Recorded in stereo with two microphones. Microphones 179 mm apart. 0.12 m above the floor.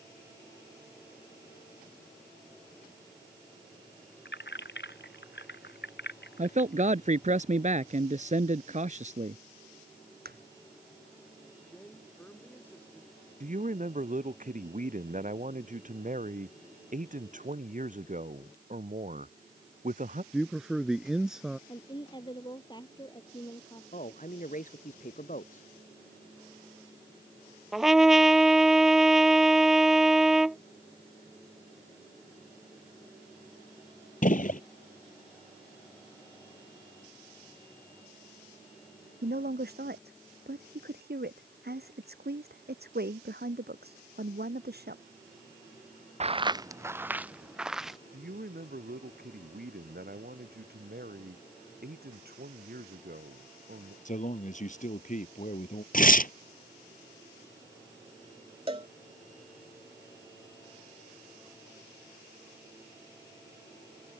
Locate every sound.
4.2 s keys jangling: 80° left; by 6.9 s 75° left (ahead or behind)
6.4 s a man speaking: 45° right (ahead or behind)
10.2 s a crack: 65° right (ahead or behind)
11.7 s a man speaking: 10° left (ahead or behind)
13.4 s a man speaking: 50° right (ahead or behind)
20.3 s a man speaking: 5° right (ahead or behind)
21.7 s a woman speaking: 25° left (ahead or behind)
23.9 s a man speaking: 50° left (ahead or behind)
27.7 s a trumpet: centre (ahead or behind)
34.2 s a gunshot: 50° left (ahead or behind)
39.2 s a woman speaking: 65° right (ahead or behind)
46.2 s footsteps: 40° right (ahead or behind); by 48.0 s centre (ahead or behind)
48.1 s a man speaking: 60° right (ahead or behind)
54.0 s a man speaking: 45° left (ahead or behind)
55.9 s tearing paper: 50° left (ahead or behind)
58.7 s a cowbell: 30° right (ahead or behind)